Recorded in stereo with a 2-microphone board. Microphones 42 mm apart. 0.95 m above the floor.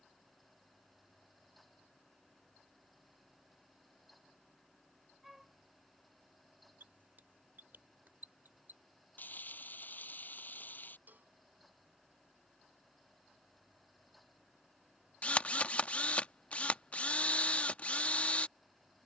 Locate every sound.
5.2 s a flute: 5° right (ahead or behind)
6.8 s a squeak: 50° right (ahead or behind)
9.2 s frying: 45° left (ahead or behind)
11.1 s a cowbell: 45° right (ahead or behind)
15.2 s a drill: 30° left (ahead or behind)